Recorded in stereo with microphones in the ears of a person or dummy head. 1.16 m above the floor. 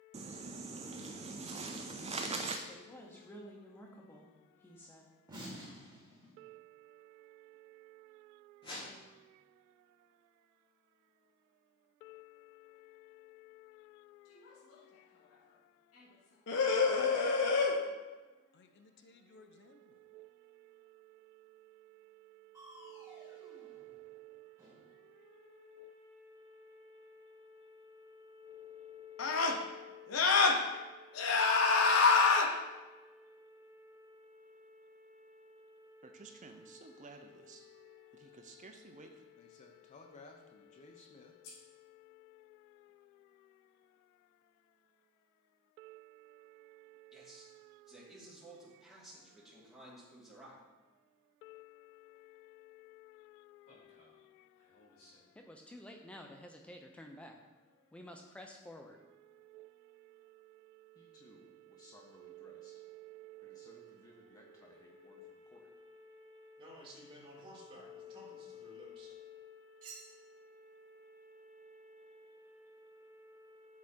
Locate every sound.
0.1 s crumpling: 30° right (ahead or behind), 0.6 m
2.7 s a woman speaking: 10° left (ahead or behind), 1.3 m
5.3 s an explosion: 25° right (ahead or behind), 2.5 m
8.6 s a whoosh: 30° left (ahead or behind), 4 m
14.2 s a woman speaking: 80° left, 3 m
16.5 s a scream: 60° left (ahead or behind), 1.0 m
18.5 s a man speaking: 55° left (ahead or behind), 0.7 m
22.5 s crushing: 15° right (ahead or behind), 2 m
29.2 s a scream: 80° left, 1.2 m
36.0 s a man speaking: 40° right (ahead or behind), 0.7 m
39.4 s a man speaking: 35° left (ahead or behind), 1.0 m
41.4 s scissors: 70° left (ahead or behind), 4.5 m
47.1 s a man speaking: 5° right (ahead or behind), 2.5 m
53.7 s a man speaking: 50° left (ahead or behind), 3.5 m
55.4 s a man speaking: 5° left (ahead or behind), 0.7 m
61.0 s a man speaking: 20° left (ahead or behind), 1.3 m
66.6 s a man speaking: 30° right (ahead or behind), 3 m
69.8 s cutlery clinking: 45° right (ahead or behind), 1.3 m